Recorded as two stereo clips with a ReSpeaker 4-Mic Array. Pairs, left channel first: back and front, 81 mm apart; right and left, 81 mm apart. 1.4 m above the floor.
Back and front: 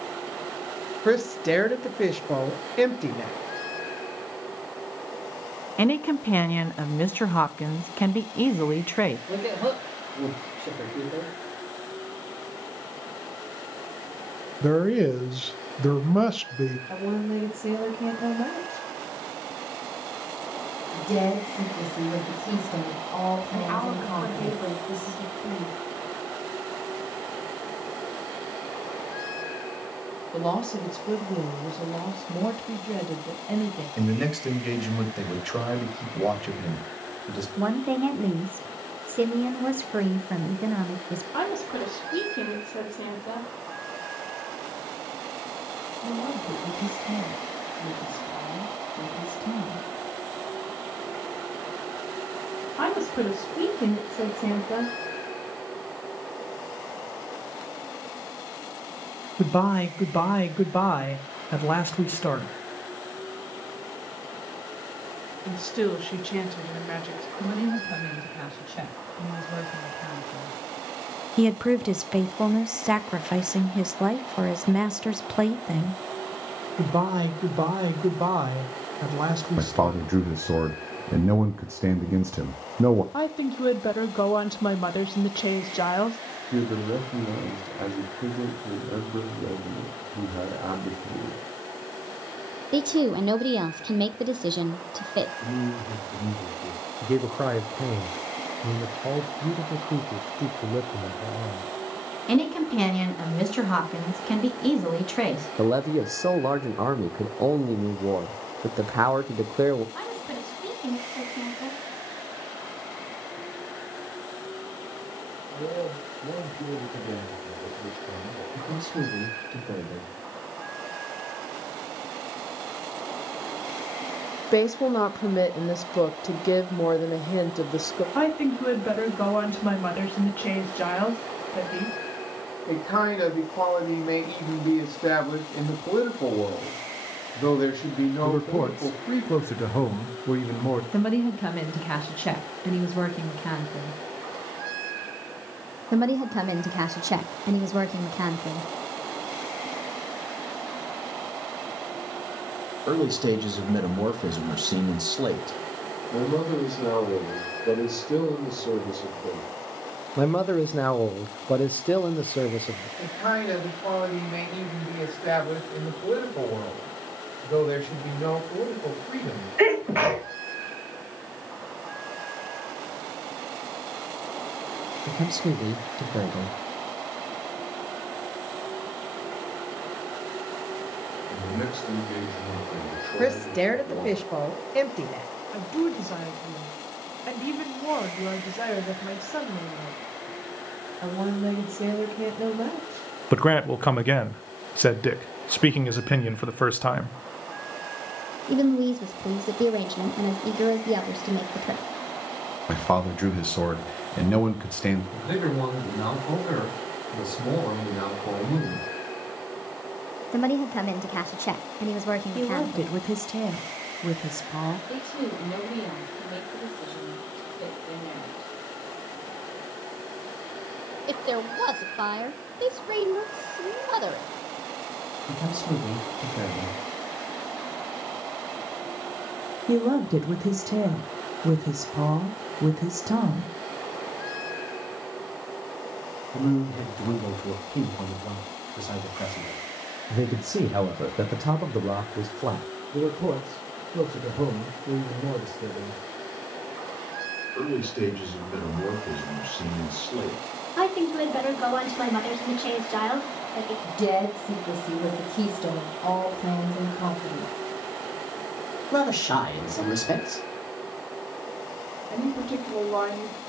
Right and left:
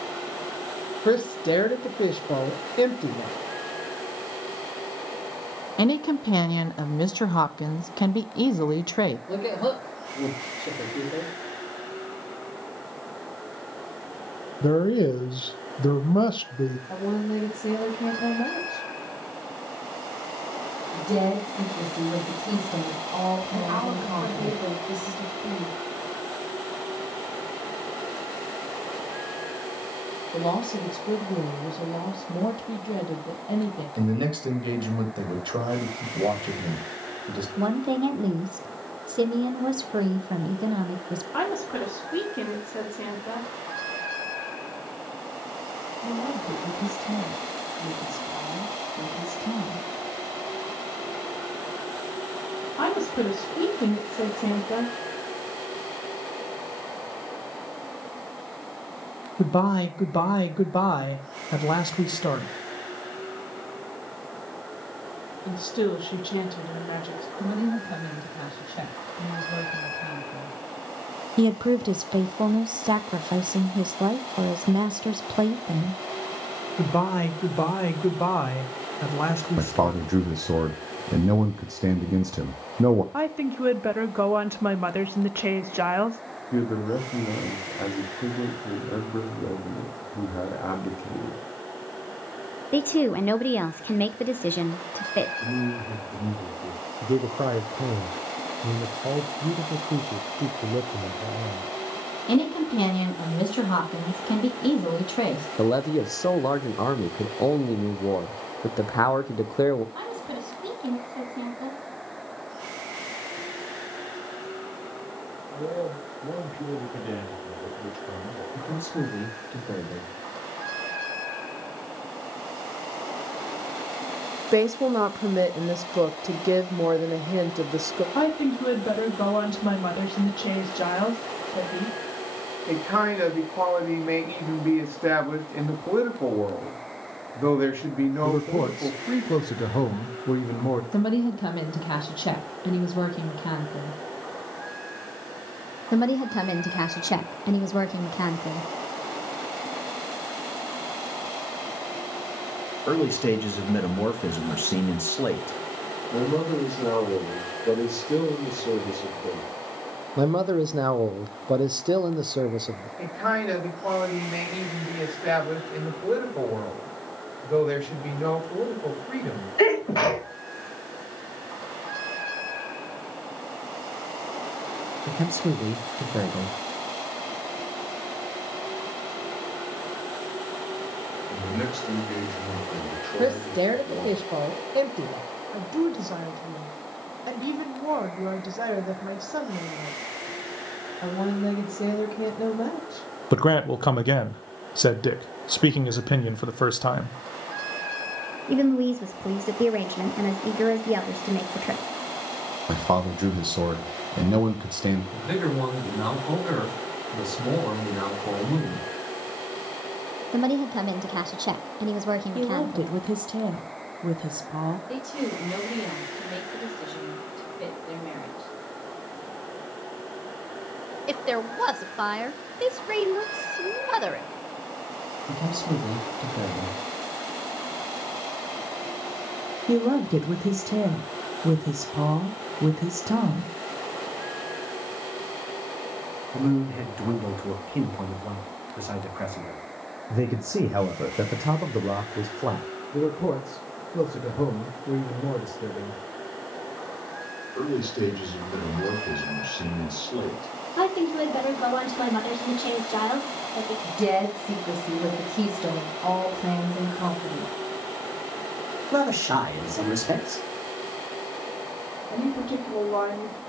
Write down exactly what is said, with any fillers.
Chris stared at the fishbowl, empty now. Any companion of Mister Hopkins can be easily traced. Look at Hook. There is. There must be. A one-legged sailor can't know much. Dead secrecy was the keystone of all plans and conflict. This is the truth. The loss of its goodwill was a loss more to be dreaded than anything. In the next engagement, they would try to keep watch of him. Because one thing at least, Simeon was free from economic responsibility. I must put a squeak in it, said Santa. He loved it with his head, with his heart, with his tongue. I must put a squeak in it, said Santa. Goodbye, goodbye, goodbye. At last we start. And still she chanted in a magic song. William had come in to cash a check, and he was lurking mechanically. He had proved his faithfulness, sacrificing his life for his master's plaything. Goodbye, goodbye, goodbye. At last we My start. father drew his sword, and no one could stand against him. No one. I think you had better go on to my mother's in the chaise, Giles. He had been recognized as equivalent to an emperor's resident who had abdicated. They two and nobody else can make the decision to fit. The moon had grown with you. He gave a cry of pain, and then the tall, beautiful creature stooped to lift him in her arms. Any companion of Mister Hopkins can be easily traced. The levy of so large an army could only mean war, with the power to declare war. I must put a squeak in it, said Santa. I add one purely pedantic note, which from what can come smoothly to Thursday. Base will not permit in this book to give more than a hint of the scope. I think you had better go on to my mother's in the chaise, Giles, said he. A kind of equality may even be established in the political world, though there should be no the reports free closer to home were even more. Somebody had come in to cash a check, and he was working mechanically. Somebody had come in to cash a check, and he was working mechanically. Early stages of metamorphism are seen in slate. My mother is now old, but is still in the service of faith. My mother is now old, but is still in the service of... A kind of equality may even be established in the political world, though there should be no political freedom. It comes smoothly to Thursday. In the next engagement, they would try Chris to stared at the fishbowl, empty now. I do desire to live. And even more do I desire that my son may live. A one-legged sailor can't know much. But Grant will come again, said Dick, speaking his opinion for the first time. Even Louise was pleased at the arrangement and as eager as the others to make the trip. My father drew his sword, and no one could stand. The bigger one we now call Earth, the smaller we now call Moon. Somebody had come in to cash a check, and he was working mechanically. He loved it with his tail, with his paw. They two and nobody else can make the decision to fit their marriage. If there was a fire, this rain would smother it. It comes smoothly to Thursday. He loved it with his tail, with his paw, with his tongue. The moon had dwindled to a pinpoint of light beside the Cressida. They could see, however, that the top of the rock was flat. The reports, closer to home, were even more disturbing. Early stages of metamorphism are seen in slate. I think you had better go on to my mother's in the chaise, Giles, said he. Dead secrecy was the keystone of all plans in confidence. Rather shy in some respects. Any particular line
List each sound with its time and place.
1.1 s a woman speaking: 90° right, 1.1 m
5.8 s a woman speaking: 115° right, 0.5 m
9.3 s a man speaking: 65° right, 3 m
14.6 s a man speaking: 85° right, 0.8 m
16.9 s a woman speaking: 55° right, 2.5 m
20.9 s a woman speaking: 115° left, 4 m
23.5 s a woman speaking: 115° left, 4 m
30.3 s a woman speaking: 100° right, 2.5 m
34.0 s a man speaking: 90° left, 2 m
37.6 s a woman speaking: 65° left, 0.8 m
41.3 s a woman speaking: 150° right, 3.5 m
46.0 s a woman speaking: 175° right, 5.5 m
52.8 s a woman speaking: 120° right, 2 m
59.4 s a man speaking: 115° right, 1.2 m
65.5 s a woman speaking: 100° right, 1.7 m
67.4 s a woman speaking: 100° right, 5 m
71.4 s a woman speaking: 80° left, 0.7 m
76.8 s a man speaking: 30° right, 1.0 m
79.6 s a man speaking: 55° left, 0.5 m
83.1 s a woman speaking: 150° left, 0.6 m
86.5 s a man speaking: 40° right, 1.9 m
92.7 s a woman speaking: 25° right, 0.7 m
95.4 s a man speaking: 135° left, 3.5 m
97.0 s a man speaking: 75° left, 0.6 m
102.3 s a woman speaking: 95° right, 1.9 m
105.6 s a man speaking: 50° right, 0.7 m
110.0 s a woman speaking: 110° left, 3.5 m
115.5 s a man speaking: 170° left, 4.5 m
118.5 s a man speaking: 30° right, 2.5 m
124.5 s a woman speaking: 135° left, 0.5 m
128.2 s a woman speaking: 115° right, 2.5 m
132.7 s a man speaking: 150° left, 2 m
138.2 s a man speaking: 120° right, 1.1 m
140.9 s a woman speaking: 110° right, 1.4 m
145.9 s a woman speaking: 50° right, 0.7 m
152.9 s a man speaking: 30° right, 1.4 m
156.1 s a man speaking: 145° right, 3.5 m
160.2 s a man speaking: 110° left, 0.6 m
163.0 s a man speaking: 175° left, 4.5 m
169.6 s a sneeze: 65° right, 2.5 m
175.1 s a man speaking: 30° left, 0.9 m
181.3 s a man speaking: straight behind, 5 m
183.2 s a woman speaking: 95° left, 1.3 m
185.5 s a woman speaking: 120° left, 1.4 m
191.0 s a woman speaking: 55° right, 2 m
193.3 s a man speaking: 110° right, 0.7 m
198.5 s a woman speaking: 30° left, 1.2 m
202.7 s a man speaking: 105° left, 1.2 m
205.1 s a man speaking: 175° right, 5.5 m
210.3 s a woman speaking: 120° left, 0.7 m
212.3 s a woman speaking: 95° left, 1.0 m
214.9 s a woman speaking: straight behind, 5 m
221.1 s a woman speaking: 10° left, 0.7 m
225.3 s a man speaking: 80° left, 2.0 m
229.7 s a woman speaking: 45° left, 0.8 m
236.3 s a man speaking: 155° left, 2 m
240.1 s a man speaking: 35° left, 0.8 m
242.9 s a man speaking: 40° right, 2 m
247.6 s a man speaking: 110° right, 4.5 m
250.8 s a woman speaking: 105° right, 4 m
253.8 s a woman speaking: 165° left, 2.5 m
258.9 s a man speaking: 140° left, 2.5 m
262.1 s a woman speaking: 100° right, 4.5 m